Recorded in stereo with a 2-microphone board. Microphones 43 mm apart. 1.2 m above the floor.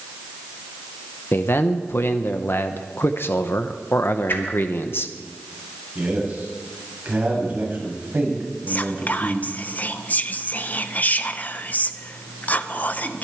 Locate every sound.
1.3 s a man speaking: 60° left (ahead or behind), 0.8 m
4.3 s a whoosh: 60° left (ahead or behind), 2 m
6.0 s a man speaking: 35° right (ahead or behind), 7 m
8.7 s whispering: 40° left (ahead or behind), 0.9 m